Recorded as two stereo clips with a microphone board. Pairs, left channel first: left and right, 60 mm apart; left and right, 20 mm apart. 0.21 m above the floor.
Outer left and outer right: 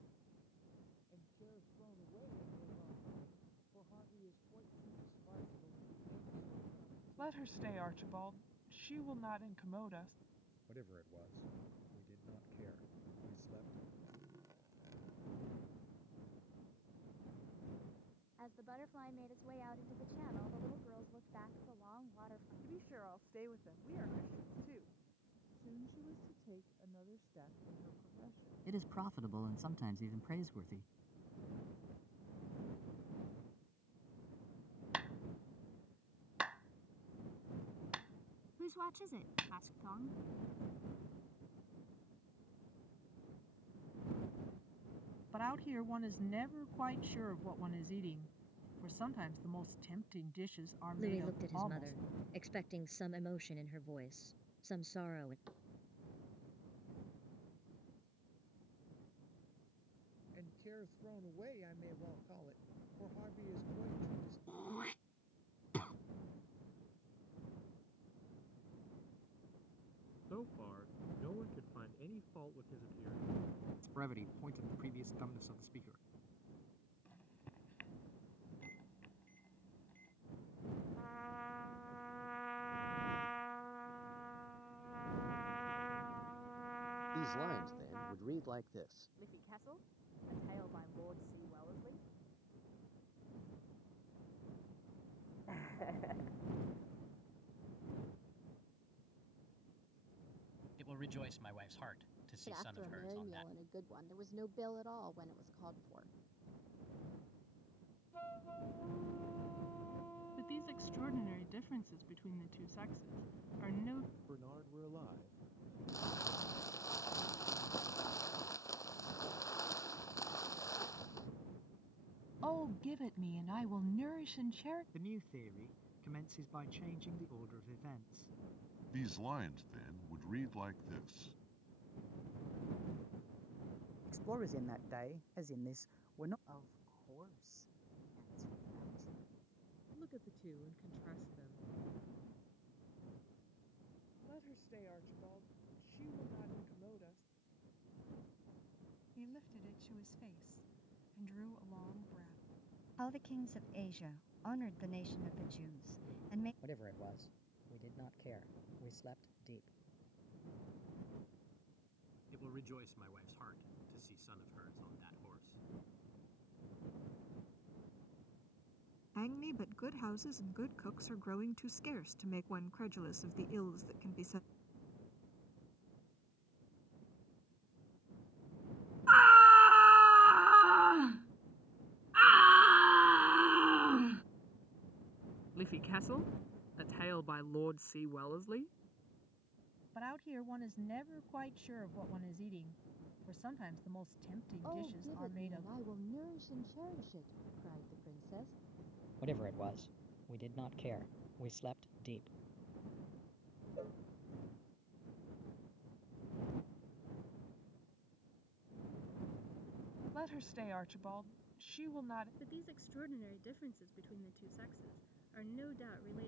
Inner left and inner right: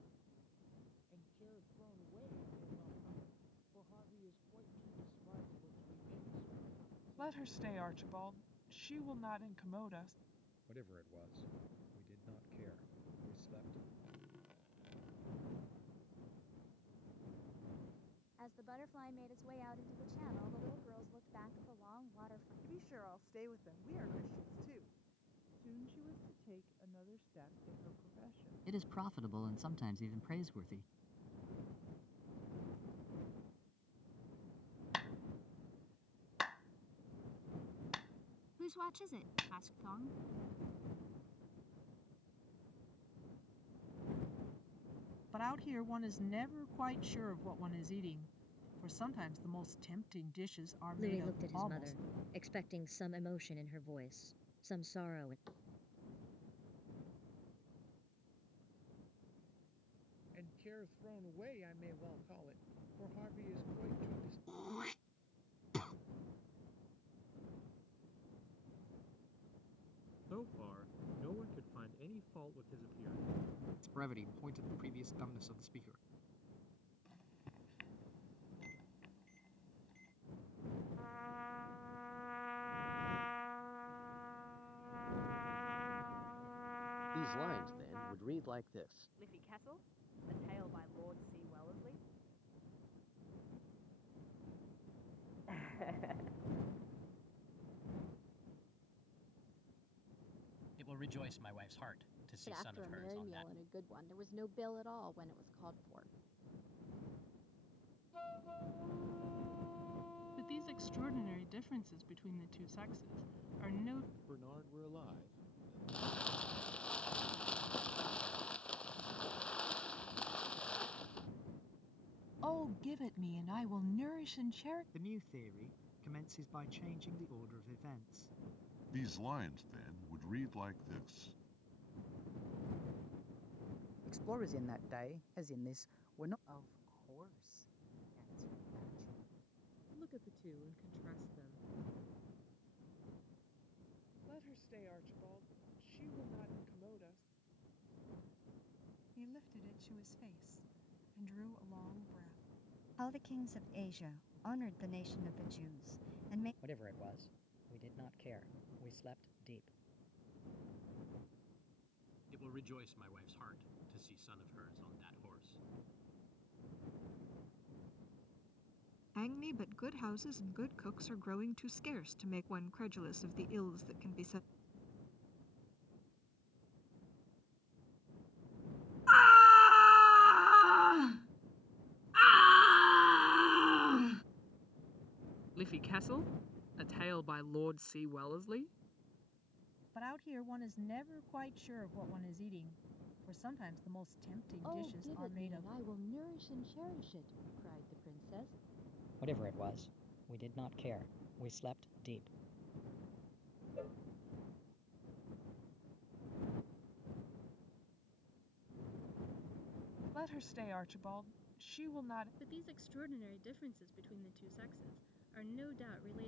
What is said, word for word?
and chairs thrown away as they welcome, for Harvey is quite too despicable to be any sort of competition. Let her stay, Archibald. She will not incommode us. Whatever it was, we did not care. We slept. As the Butterfly made its way out into the channel, the little girls looked back at the long waterfront. To be sure, I'll stay with them. We are Christians, too. Soon she was to take another step in her profession. It is profitable and sometimes even praiseworthy. Whose watch is it? Asked Thong. But out here one is never quite sure of what one is eating, for sometimes the most tempting dishes are made Louis of looked at his almost. mother, expecting some emotion in her voice, some sorrow. And chairs thrown away, I may well call it, for Harvey is quite too dis- So far, no one could find any fault with his appearance. Its brevity pointed to the previous dumbness of the speaker. These lines, then, would read like this. Liffey Castle, a tale by Lord C. Wellesley. It will rejoice my wife's heart to see son of hers on that. And a good one. There was no bill at all when it was called for. But these extraordinary differences between the two sexes are no... If Bernard were alive... Oh, give it me, and I will nourish and cherish... The new theory commences by changing the order of events. These lines, then, would read like this. Explorers in that day, as in this, were not... Of course, answered Thatcher. Look at the two and contrast them. Let her stay, Archibald. She will not incommode us. He lifted it to his face and drew a long breath. How the kings of Asia honored the nation of the Jews and made... Whatever it was, we did not care. We slept deep. It will rejoice my wife's heart to see son of hers on that horse. Hang me, but good houses and good cooks are growing too scarce to make one credulous of the ills that can be said. Ah! Ah! Liffey Castle, a tale by Lord C. Wellesley. But out here one is never quite sure of what one is eating, for sometimes the most tempting oh, dishes are made of... I will nourish and cherish it, cried the princess. Whatever it was, we did not care. We slept deep. Let her stay, Archibald. She will not... But these extraordinary differences between the two sexes are no doubt related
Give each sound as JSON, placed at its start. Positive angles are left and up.
{"t": 1.1, "sound": "a woman speaking", "side_deg": 60}
{"t": 7.2, "sound": "a woman speaking", "side_deg": -25}
{"t": 10.7, "sound": "a man speaking", "side_deg": -50}
{"t": 14.0, "sound": "dripping", "side_deg": -60}
{"t": 18.4, "sound": "a woman speaking", "side_deg": -25}
{"t": 22.6, "sound": "a woman speaking", "side_deg": -30}
{"t": 25.6, "sound": "a woman speaking", "side_deg": -85}
{"t": 28.7, "sound": "a man speaking", "side_deg": -45}
{"t": 34.9, "sound": "a clap", "side_deg": -20}
{"t": 38.6, "sound": "a woman speaking", "side_deg": -40}
{"t": 45.3, "sound": "a woman speaking", "side_deg": -30}
{"t": 51.0, "sound": "a woman speaking", "side_deg": 5}
{"t": 55.5, "sound": "a cupboard door", "side_deg": -20}
{"t": 60.3, "sound": "a woman speaking", "side_deg": -70}
{"t": 64.5, "sound": "throat clearing", "side_deg": 25}
{"t": 70.3, "sound": "a man speaking", "side_deg": 30}
{"t": 73.8, "sound": "a man speaking", "side_deg": -40}
{"t": 77.0, "sound": "a microwave", "side_deg": 30}
{"t": 81.0, "sound": "a trumpet", "side_deg": 0}
{"t": 87.1, "sound": "a man speaking", "side_deg": -80}
{"t": 89.2, "sound": "a woman speaking", "side_deg": -85}
{"t": 95.5, "sound": "laughter", "side_deg": 55}
{"t": 100.8, "sound": "a man speaking", "side_deg": -5}
{"t": 102.5, "sound": "a woman speaking", "side_deg": -75}
{"t": 108.1, "sound": "a flute", "side_deg": 30}
{"t": 110.4, "sound": "a woman speaking", "side_deg": 35}
{"t": 114.1, "sound": "a man speaking", "side_deg": -50}
{"t": 115.9, "sound": "crumpling", "side_deg": 60}
{"t": 122.4, "sound": "a woman speaking", "side_deg": -20}
{"t": 124.9, "sound": "a man speaking", "side_deg": -20}
{"t": 128.9, "sound": "a man speaking", "side_deg": -15}
{"t": 134.1, "sound": "a man speaking", "side_deg": -45}
{"t": 136.5, "sound": "a woman speaking", "side_deg": -55}
{"t": 139.9, "sound": "a woman speaking", "side_deg": 5}
{"t": 144.3, "sound": "a woman speaking", "side_deg": 50}
{"t": 149.2, "sound": "a woman speaking", "side_deg": 15}
{"t": 153.0, "sound": "a woman speaking", "side_deg": 15}
{"t": 156.6, "sound": "a man speaking", "side_deg": 65}
{"t": 162.3, "sound": "a man speaking", "side_deg": -55}
{"t": 169.2, "sound": "a woman speaking", "side_deg": 50}
{"t": 179.1, "sound": "a scream", "side_deg": -25}
{"t": 185.6, "sound": "a woman speaking", "side_deg": 40}
{"t": 189.9, "sound": "a woman speaking", "side_deg": -15}
{"t": 194.6, "sound": "a woman speaking", "side_deg": -60}
{"t": 199.2, "sound": "a man speaking", "side_deg": 10}
{"t": 203.8, "sound": "a cowbell", "side_deg": -80}
{"t": 210.1, "sound": "a woman speaking", "side_deg": -15}
{"t": 212.4, "sound": "a woman speaking", "side_deg": 40}